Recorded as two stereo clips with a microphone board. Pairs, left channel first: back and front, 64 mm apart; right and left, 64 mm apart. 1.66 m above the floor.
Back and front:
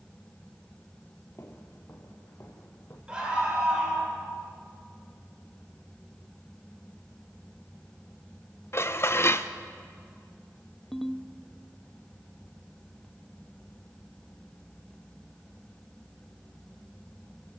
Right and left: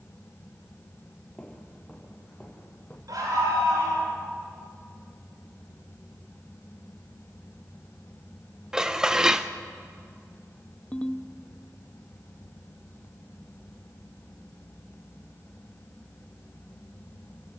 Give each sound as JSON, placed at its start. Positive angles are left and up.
{"t": 1.4, "sound": "footsteps", "azimuth_deg": -165, "distance_m": 2.5}
{"t": 3.1, "sound": "a scream", "azimuth_deg": 75, "distance_m": 7.5}
{"t": 8.7, "sound": "dishes clattering", "azimuth_deg": 165, "distance_m": 0.8}
{"t": 10.9, "sound": "a ringtone", "azimuth_deg": -105, "distance_m": 1.0}